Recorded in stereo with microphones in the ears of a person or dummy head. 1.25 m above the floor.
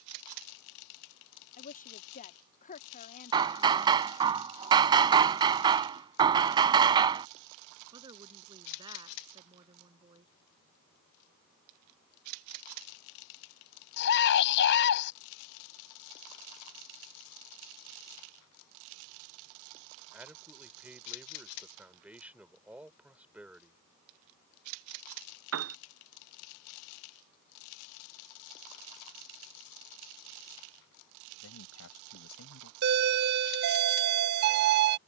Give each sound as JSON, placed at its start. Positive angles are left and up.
{"t": 1.6, "sound": "a woman speaking", "side_deg": 40}
{"t": 3.3, "sound": "hammering", "side_deg": -30}
{"t": 7.9, "sound": "a woman speaking", "side_deg": -30}
{"t": 14.0, "sound": "a scream", "side_deg": 70}
{"t": 20.1, "sound": "a man speaking", "side_deg": -5}
{"t": 25.5, "sound": "a piano", "side_deg": -65}
{"t": 31.4, "sound": "a man speaking", "side_deg": 90}
{"t": 32.8, "sound": "a doorbell", "side_deg": -50}